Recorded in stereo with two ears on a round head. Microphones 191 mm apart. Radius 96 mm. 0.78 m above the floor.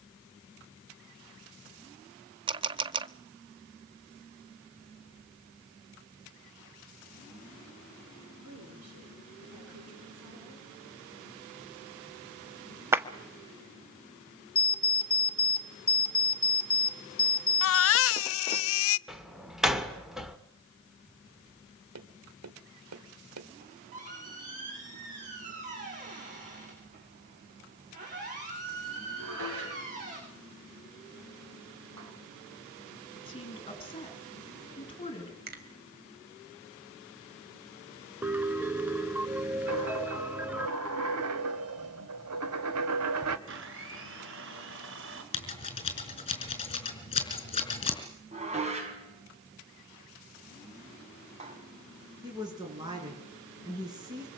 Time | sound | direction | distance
2.5 | a camera shutter | 25° right (ahead or behind) | 0.8 m
8.4 | a woman speaking | 85° right | 10 m
12.9 | a clap | 10° right (ahead or behind) | 1.1 m
14.6 | an alarm clock | 25° left (ahead or behind) | 1.9 m
17.6 | a baby crying | 70° left (ahead or behind) | 0.6 m
19.1 | a door slam | centre (ahead or behind) | 2 m
21.9 | tapping | 85° right | 2.0 m
23.6 | a squeak | 40° right (ahead or behind) | 10 m
29.2 | dishes clattering | 70° right (ahead or behind) | 6.5 m
33.1 | a woman speaking | 25° left (ahead or behind) | 6 m
35.5 | a finger snap | 50° right (ahead or behind) | 3.5 m
38.2 | a piano | 10° right (ahead or behind) | 0.6 m
39.7 | a dropped coin | 85° right | 1.8 m
43.5 | a blender | 65° right (ahead or behind) | 4 m
45.3 | scissors | 30° left (ahead or behind) | 5 m
48.3 | dishes clattering | 30° right (ahead or behind) | 5 m
52.2 | a woman speaking | 20° right (ahead or behind) | 8.5 m